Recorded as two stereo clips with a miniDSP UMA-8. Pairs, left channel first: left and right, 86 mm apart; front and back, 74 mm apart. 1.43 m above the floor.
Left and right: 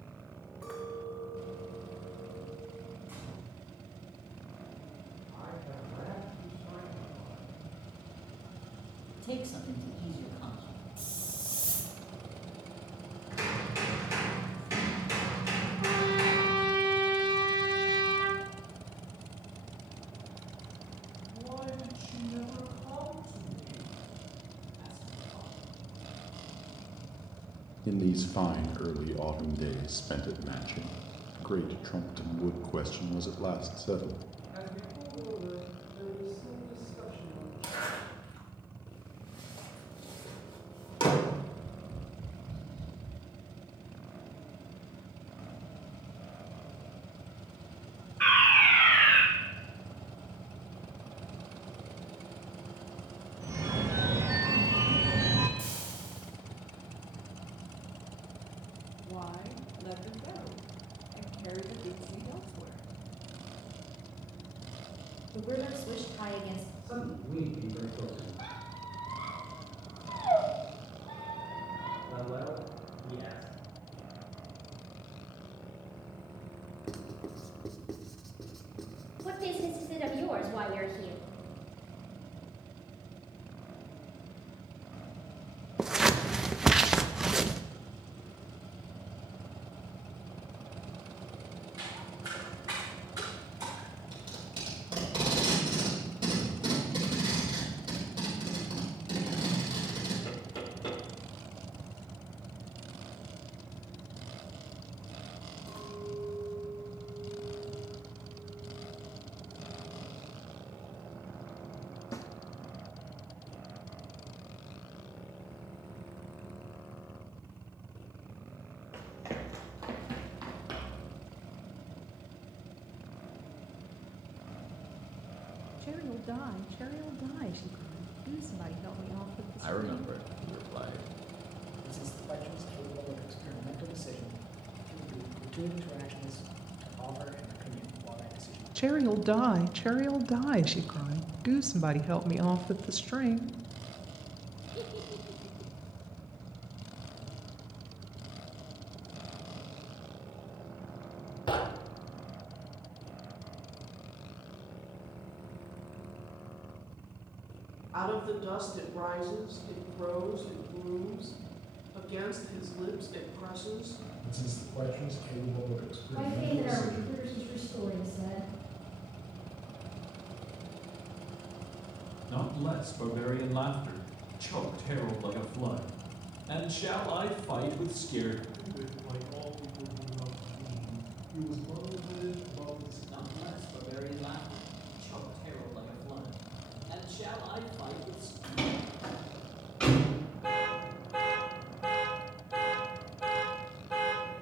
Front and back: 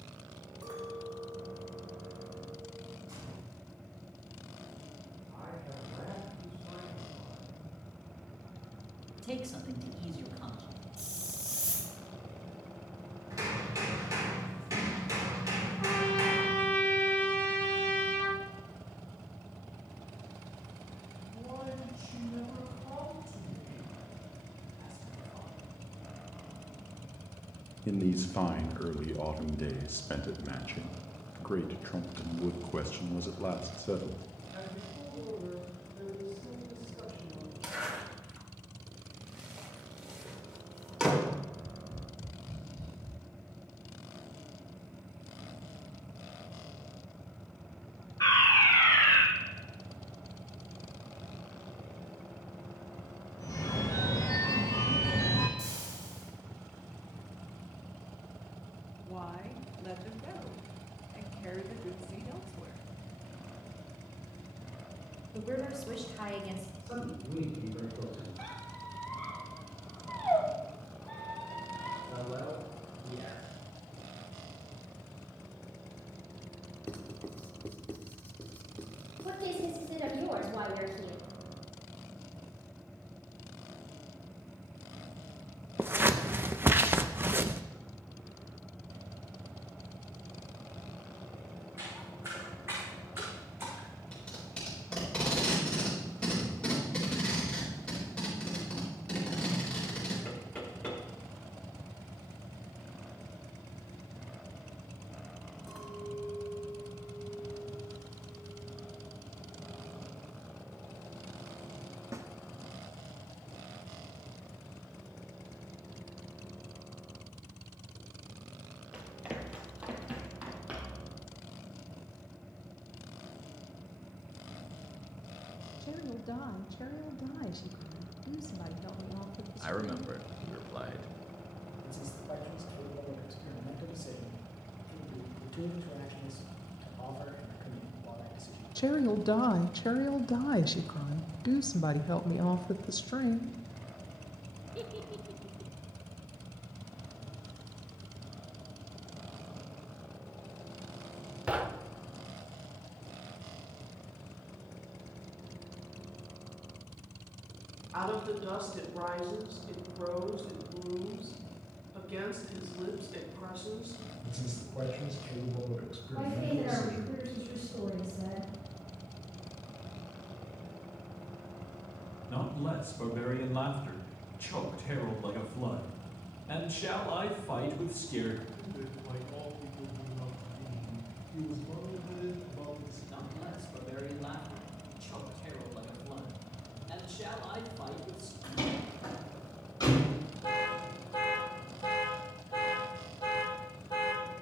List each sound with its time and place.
0.6 s a clink: 165° right, 3 m
3.1 s a gunshot: 150° right, 6 m
5.3 s a man speaking: 100° right, 4 m
9.2 s a man speaking: 95° left, 3 m
11.0 s a hiss: 100° left, 3.5 m
13.3 s hammering: 140° right, 3.5 m
15.8 s a trumpet: 65° right, 1.4 m
21.1 s a man speaking: 135° right, 6.5 m
27.9 s a man speaking: 60° left, 1.0 m
34.5 s a woman speaking: 130° right, 5 m
37.6 s a zipper: 100° left, 2.5 m
41.5 s tapping: 120° right, 7 m
48.2 s a fire alarm: 25° left, 5 m
53.4 s a phone ringing: 40° right, 1.1 m
55.6 s frying: 150° right, 5.5 m
59.0 s a woman speaking: 85° left, 1.4 m
65.3 s a woman speaking: 95° left, 3 m
66.8 s a man speaking: 145° right, 6 m
68.4 s a squeak: 70° left, 7 m
72.1 s a man speaking: 80° right, 5 m
76.9 s writing: 5° left, 1.1 m
79.2 s a woman speaking: 160° right, 3 m
85.8 s scissors: 170° right, 0.6 m
91.8 s footsteps: 130° right, 5.5 m; by 93.9 s 125° right, 4 m
94.1 s tape being pulled: 75° right, 4 m
100.2 s knocking: 65° left, 5.5 m
105.7 s a clink: 85° right, 2 m
112.1 s a snare drum: 140° left, 0.6 m
118.9 s running footsteps: 115° right, 1.7 m; by 121.0 s 110° right, 3 m
125.8 s a woman speaking: 20° right, 0.6 m
129.6 s a man speaking: 95° right, 0.9 m
131.8 s a man speaking: 10° left, 2.5 m
138.8 s a woman speaking: 10° right, 0.5 m
144.8 s a giggle: 110° right, 0.7 m
151.5 s knocking: 110° left, 0.6 m
157.9 s a woman speaking: 110° right, 3 m
164.2 s a man speaking: 95° left, 4 m
166.1 s a woman speaking: 125° right, 6.5 m
172.3 s a man speaking: 60° left, 2.0 m
178.5 s a man speaking: 50° right, 3.5 m
183.1 s a man speaking: 85° right, 4.5 m
188.4 s a door slam: 15° left, 5.5 m
190.4 s an alarm: straight ahead, 3 m